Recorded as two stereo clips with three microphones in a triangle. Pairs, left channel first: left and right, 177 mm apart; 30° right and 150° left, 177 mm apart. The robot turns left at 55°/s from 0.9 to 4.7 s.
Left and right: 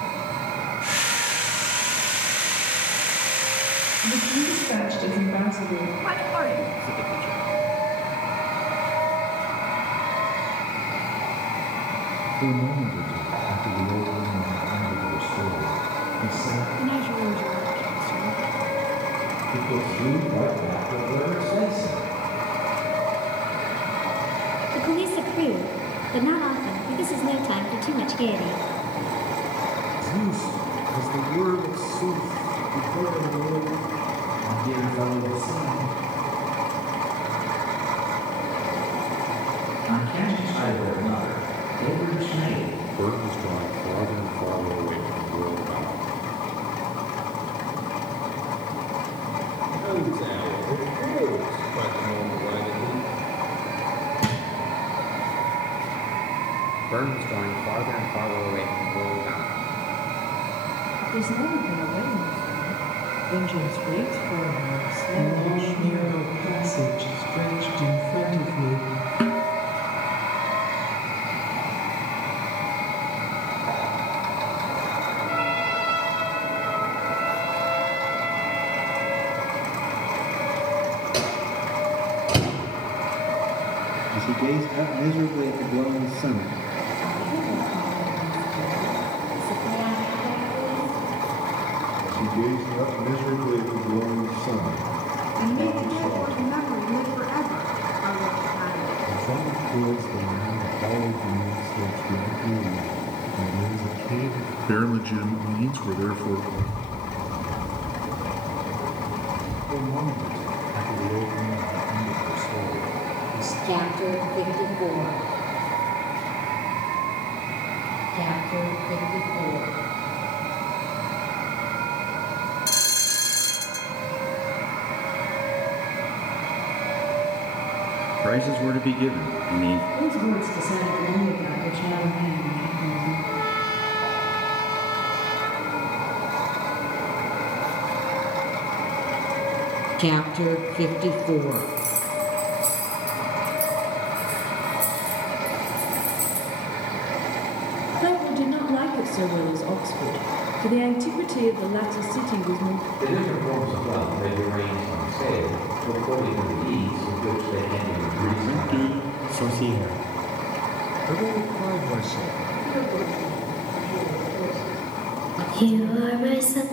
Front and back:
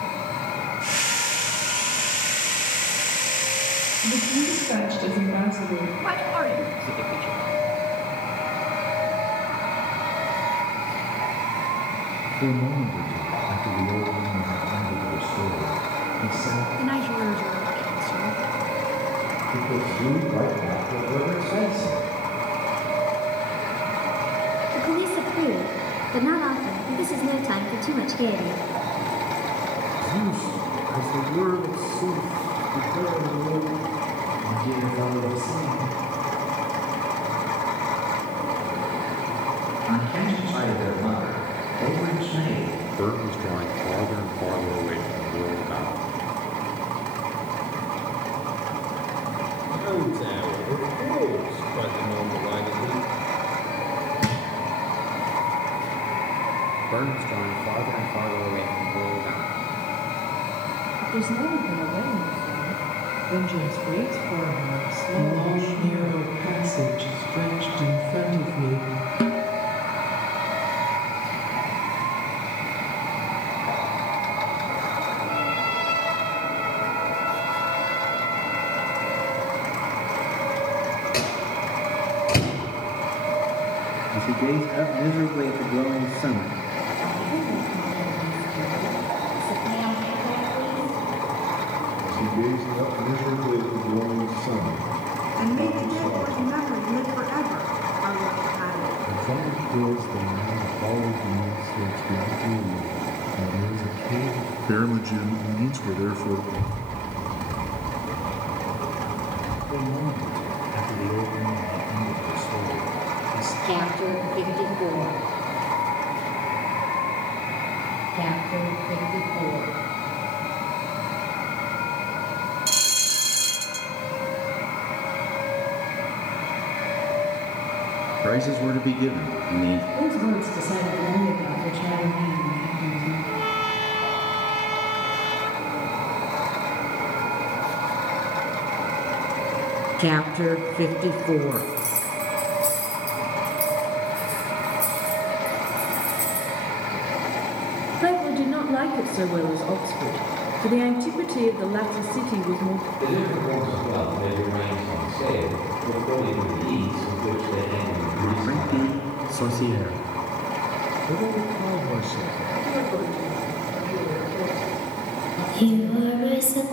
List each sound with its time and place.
4.0 s a woman speaking: 155° left, 5 m; by 5.9 s 120° left, 5 m
6.0 s a man speaking: 145° right, 1.1 m
12.4 s a man speaking: 50° left, 1.7 m
16.8 s a woman speaking: 125° right, 1.5 m
19.5 s a man speaking: 50° left, 5 m
24.8 s a woman speaking: 100° left, 1.3 m
30.0 s a man speaking: 85° left, 1.5 m
34.4 s a man speaking: 15° left, 5.5 m
39.9 s a man speaking: 65° left, 5.5 m
43.0 s a man speaking: 110° right, 1.7 m
49.7 s a man speaking: 155° right, 4 m
54.2 s a drawer: 145° left, 2 m
56.9 s a man speaking: 170° left, 2 m
61.0 s a woman speaking: 95° left, 2 m
63.3 s a woman speaking: 140° right, 3 m
65.1 s a woman speaking: 110° left, 4 m
69.2 s a snare drum: 15° left, 0.9 m
75.3 s a trumpet: 5° right, 5.5 m
81.1 s a microwave: 30° right, 2.5 m
84.1 s a man speaking: 105° right, 1.6 m
87.0 s a woman speaking: 20° left, 5 m
89.7 s a woman speaking: 20° left, 2.5 m
92.0 s a man speaking: 135° left, 4.5 m
95.4 s a woman speaking: 105° left, 1.1 m
99.1 s a man speaking: 125° left, 2 m
104.7 s a man speaking: 150° left, 1.0 m
106.5 s a child speaking: 80° left, 2.5 m
109.7 s a man speaking: 20° right, 2.5 m
113.6 s a woman speaking: 160° right, 3.5 m
118.1 s a woman speaking: 50° left, 5 m
122.7 s a bell: 140° left, 0.6 m
128.2 s a man speaking: 20° left, 1.5 m
129.9 s a woman speaking: 95° left, 5 m
133.2 s a trumpet: 145° left, 0.9 m
140.0 s a woman speaking: 85° left, 1.2 m
141.5 s keys jangling: 100° left, 4 m
148.0 s a woman speaking: 70° left, 1.8 m
153.0 s a man speaking: 15° left, 7.5 m
158.2 s a man speaking: 80° right, 1.7 m
161.1 s a man speaking: 175° right, 2 m
162.5 s a woman speaking: 70° left, 6.5 m
165.4 s singing: 5° left, 1.9 m